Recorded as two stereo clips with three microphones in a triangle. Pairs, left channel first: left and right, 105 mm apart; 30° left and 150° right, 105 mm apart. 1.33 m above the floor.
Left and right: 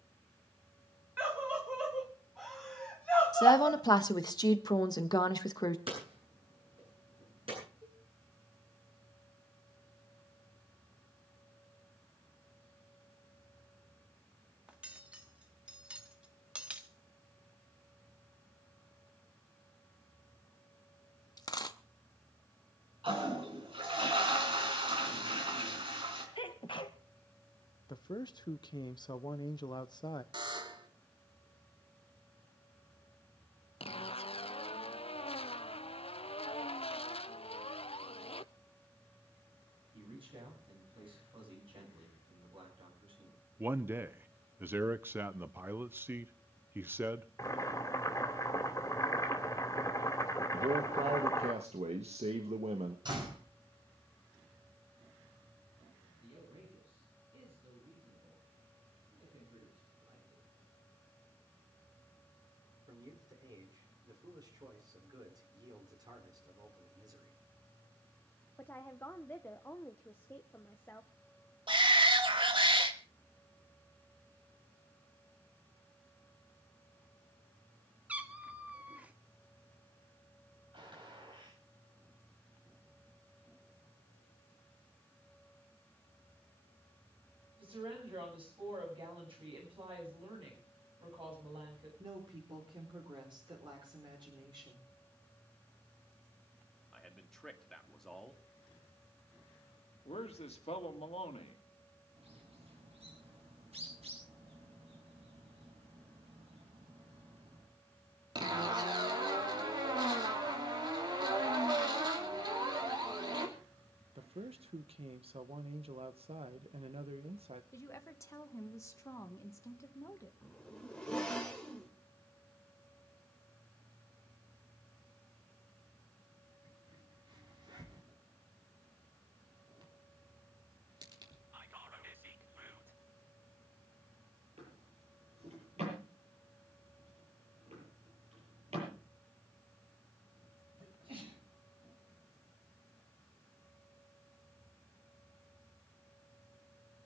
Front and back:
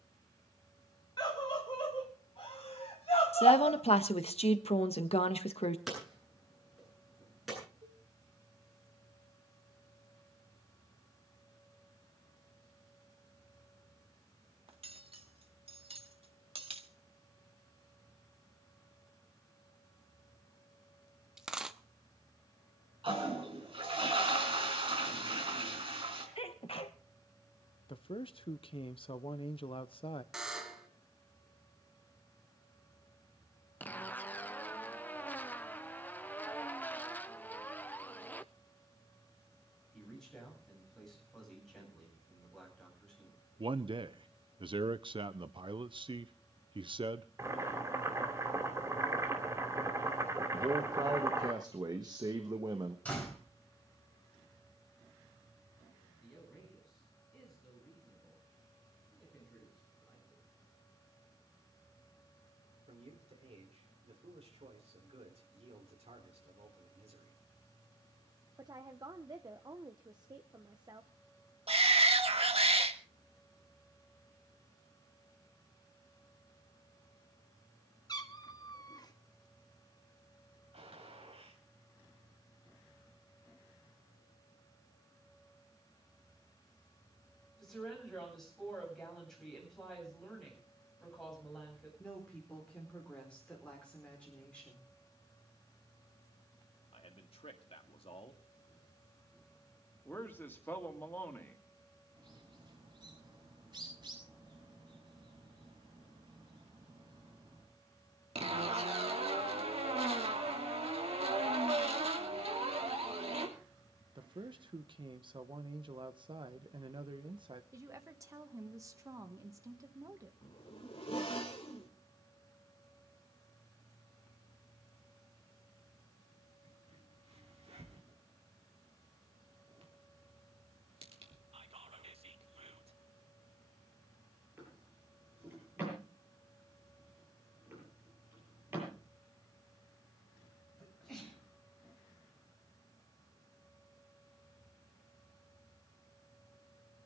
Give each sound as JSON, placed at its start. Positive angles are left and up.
{"t": 1.2, "sound": "a scream", "azimuth_deg": -20, "distance_m": 4.0}
{"t": 3.3, "sound": "a woman speaking", "azimuth_deg": 40, "distance_m": 1.2}
{"t": 5.9, "sound": "hammering", "azimuth_deg": -60, "distance_m": 9.5}
{"t": 7.8, "sound": "a cowbell", "azimuth_deg": -145, "distance_m": 5.0}
{"t": 14.7, "sound": "cutlery clinking", "azimuth_deg": -170, "distance_m": 1.5}
{"t": 21.4, "sound": "a dropped coin", "azimuth_deg": 125, "distance_m": 0.9}
{"t": 23.0, "sound": "a toilet flushing", "azimuth_deg": -120, "distance_m": 3.5}
{"t": 26.4, "sound": "a sneeze", "azimuth_deg": 55, "distance_m": 1.5}
{"t": 27.9, "sound": "a man speaking", "azimuth_deg": 50, "distance_m": 0.7}
{"t": 30.3, "sound": "a buzzer", "azimuth_deg": -65, "distance_m": 1.8}
{"t": 33.8, "sound": "a zipper", "azimuth_deg": 100, "distance_m": 0.5}
{"t": 39.9, "sound": "a man speaking", "azimuth_deg": -55, "distance_m": 9.0}
{"t": 43.6, "sound": "a man speaking", "azimuth_deg": -155, "distance_m": 0.8}
{"t": 47.4, "sound": "boiling", "azimuth_deg": 150, "distance_m": 2.5}
{"t": 50.5, "sound": "a man speaking", "azimuth_deg": -100, "distance_m": 1.4}
{"t": 53.0, "sound": "a door slam", "azimuth_deg": -45, "distance_m": 5.0}
{"t": 56.2, "sound": "a man speaking", "azimuth_deg": -55, "distance_m": 10.0}
{"t": 62.9, "sound": "a man speaking", "azimuth_deg": -140, "distance_m": 4.0}
{"t": 68.6, "sound": "a woman speaking", "azimuth_deg": 160, "distance_m": 0.8}
{"t": 71.7, "sound": "a shout", "azimuth_deg": -125, "distance_m": 1.8}
{"t": 78.1, "sound": "a cat meowing", "azimuth_deg": -15, "distance_m": 1.1}
{"t": 80.7, "sound": "a gunshot", "azimuth_deg": -130, "distance_m": 5.0}
{"t": 87.6, "sound": "a woman speaking", "azimuth_deg": -55, "distance_m": 8.5}
{"t": 92.0, "sound": "a woman speaking", "azimuth_deg": -50, "distance_m": 4.5}
{"t": 96.9, "sound": "a man speaking", "azimuth_deg": 5, "distance_m": 2.0}
{"t": 100.0, "sound": "a man speaking", "azimuth_deg": 100, "distance_m": 2.5}
{"t": 102.2, "sound": "a bird", "azimuth_deg": -105, "distance_m": 7.5}
{"t": 108.3, "sound": "a zipper", "azimuth_deg": -135, "distance_m": 3.0}
{"t": 114.2, "sound": "a man speaking", "azimuth_deg": -110, "distance_m": 1.1}
{"t": 117.7, "sound": "a woman speaking", "azimuth_deg": 155, "distance_m": 1.7}
{"t": 120.4, "sound": "a zipper", "azimuth_deg": 10, "distance_m": 2.0}
{"t": 126.7, "sound": "a crack", "azimuth_deg": -135, "distance_m": 3.5}
{"t": 131.5, "sound": "whispering", "azimuth_deg": -160, "distance_m": 0.8}
{"t": 134.6, "sound": "a drawer", "azimuth_deg": -80, "distance_m": 8.5}
{"t": 140.8, "sound": "a sneeze", "azimuth_deg": -55, "distance_m": 7.5}